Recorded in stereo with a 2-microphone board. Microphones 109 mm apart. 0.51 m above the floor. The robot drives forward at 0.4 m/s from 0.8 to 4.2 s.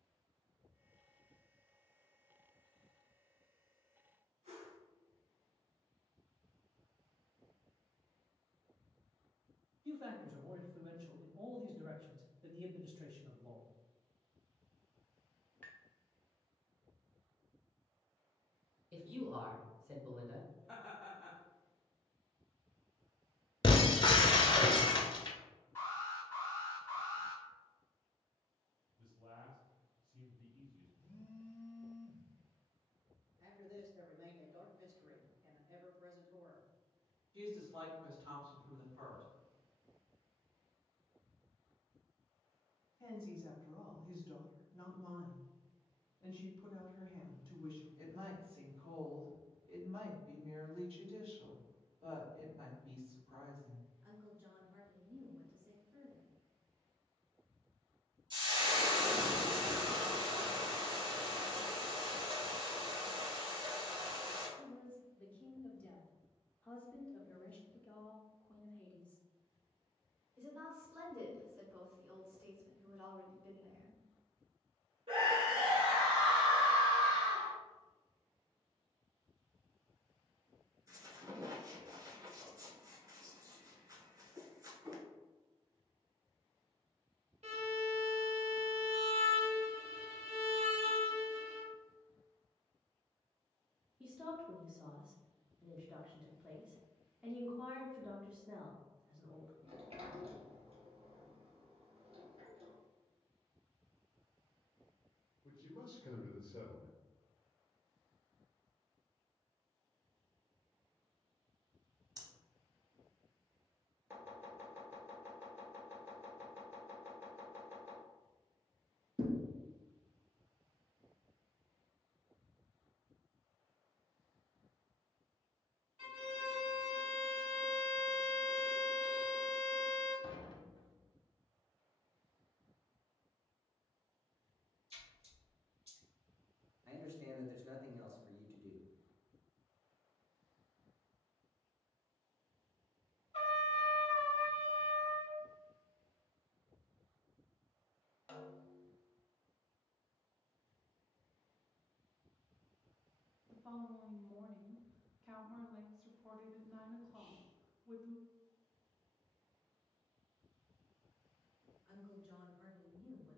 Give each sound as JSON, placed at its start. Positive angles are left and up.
{"t": 4.5, "sound": "a whoosh", "side_deg": -80, "distance_m": 1.2}
{"t": 9.8, "sound": "a man speaking", "side_deg": -40, "distance_m": 1.7}
{"t": 15.6, "sound": "tapping", "side_deg": 15, "distance_m": 0.7}
{"t": 18.9, "sound": "a man speaking", "side_deg": -25, "distance_m": 1.9}
{"t": 20.7, "sound": "laughter", "side_deg": -5, "distance_m": 0.9}
{"t": 23.6, "sound": "breaking glass", "side_deg": 45, "distance_m": 0.6}
{"t": 25.8, "sound": "an alarm", "side_deg": 20, "distance_m": 1.8}
{"t": 29.0, "sound": "a man speaking", "side_deg": -45, "distance_m": 1.7}
{"t": 31.0, "sound": "a phone buzzing", "side_deg": 15, "distance_m": 0.8}
{"t": 33.4, "sound": "a man speaking", "side_deg": -30, "distance_m": 1.0}
{"t": 37.3, "sound": "a woman speaking", "side_deg": -50, "distance_m": 1.8}
{"t": 43.0, "sound": "a woman speaking", "side_deg": 25, "distance_m": 0.8}
{"t": 48.0, "sound": "a woman speaking", "side_deg": -60, "distance_m": 1.7}
{"t": 54.0, "sound": "a woman speaking", "side_deg": -15, "distance_m": 1.1}
{"t": 58.3, "sound": "frying", "side_deg": -50, "distance_m": 1.2}
{"t": 64.6, "sound": "a woman speaking", "side_deg": 15, "distance_m": 0.9}
{"t": 70.4, "sound": "a woman speaking", "side_deg": -25, "distance_m": 1.7}
{"t": 75.1, "sound": "a scream", "side_deg": -55, "distance_m": 1.5}
{"t": 80.9, "sound": "a squeak", "side_deg": -35, "distance_m": 0.9}
{"t": 84.3, "sound": "dishes clattering", "side_deg": -30, "distance_m": 1.7}
{"t": 87.4, "sound": "a violin", "side_deg": -70, "distance_m": 0.6}
{"t": 94.0, "sound": "a woman speaking", "side_deg": -10, "distance_m": 0.7}
{"t": 99.6, "sound": "a sliding door", "side_deg": -60, "distance_m": 0.8}
{"t": 105.4, "sound": "a man speaking", "side_deg": 45, "distance_m": 1.8}
{"t": 112.2, "sound": "breathing", "side_deg": -40, "distance_m": 0.6}
{"t": 114.1, "sound": "chopping", "side_deg": -20, "distance_m": 1.7}
{"t": 119.2, "sound": "a thud", "side_deg": -50, "distance_m": 1.0}
{"t": 126.0, "sound": "a violin", "side_deg": -65, "distance_m": 1.4}
{"t": 130.2, "sound": "dishes clattering", "side_deg": 40, "distance_m": 0.5}
{"t": 134.9, "sound": "a splash", "side_deg": -65, "distance_m": 1.3}
{"t": 136.9, "sound": "a man speaking", "side_deg": -25, "distance_m": 0.8}
{"t": 143.3, "sound": "a trumpet", "side_deg": 65, "distance_m": 0.9}
{"t": 148.3, "sound": "a snare drum", "side_deg": 15, "distance_m": 0.6}
{"t": 153.5, "sound": "a woman speaking", "side_deg": -5, "distance_m": 0.7}
{"t": 157.1, "sound": "whispering", "side_deg": -5, "distance_m": 0.9}
{"t": 161.8, "sound": "a woman speaking", "side_deg": -10, "distance_m": 1.8}